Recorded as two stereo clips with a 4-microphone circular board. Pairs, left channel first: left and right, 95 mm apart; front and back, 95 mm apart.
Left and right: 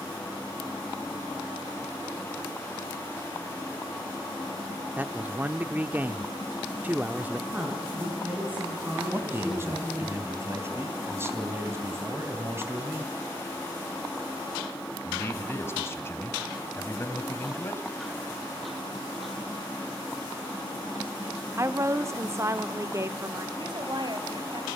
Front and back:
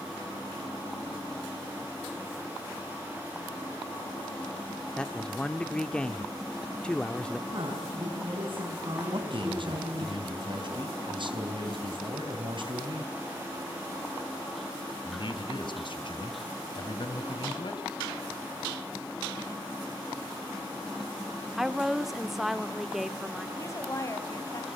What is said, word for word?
That was one degree gain. Two hours later. Ah. What do you exactly have as slow as before at Moss Building? Indeed it is, Mister Jimmy. Have you been looking into it? I rose and silently gave her my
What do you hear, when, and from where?
5.0 s a man speaking: 60° right, 0.7 m
7.5 s a woman speaking: 160° right, 5.5 m
9.1 s a man speaking: 155° right, 3.5 m
15.0 s a man speaking: 30° left, 2.5 m
21.6 s a woman speaking: 95° right, 0.8 m
23.6 s a woman speaking: 55° right, 2.5 m